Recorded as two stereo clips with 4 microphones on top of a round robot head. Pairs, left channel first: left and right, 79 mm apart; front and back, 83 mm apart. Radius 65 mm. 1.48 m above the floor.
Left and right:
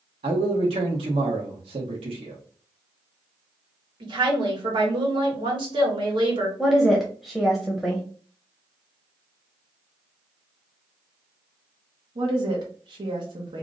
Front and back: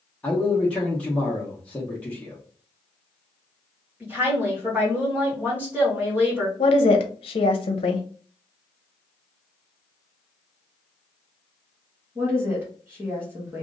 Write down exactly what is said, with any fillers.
I will return tomorrow, said Bertuccio. Be kindly, for by moonlight one still may labor. What is it? She asked simply. What is it? She asked simply.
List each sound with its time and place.
0.2 s a man speaking: 80° right, 1.2 m
4.0 s a woman speaking: 105° right, 1.6 m
6.6 s a woman speaking: straight ahead, 0.8 m
12.2 s a woman speaking: 110° right, 1.1 m